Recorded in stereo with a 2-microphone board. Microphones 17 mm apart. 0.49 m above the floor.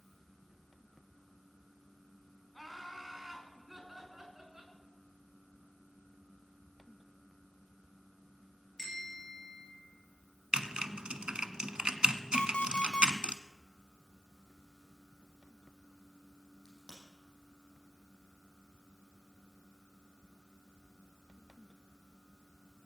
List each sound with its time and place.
2.5 s laughter: centre (ahead or behind), 3.5 m; by 4.8 s 25° right (ahead or behind), 5 m
8.8 s a bell: 20° left (ahead or behind), 9.5 m
10.5 s typing on a keyboard: 70° right (ahead or behind), 0.8 m
12.3 s an alarm clock: 70° left (ahead or behind), 1.3 m
16.6 s a crack: 15° left (ahead or behind), 6.5 m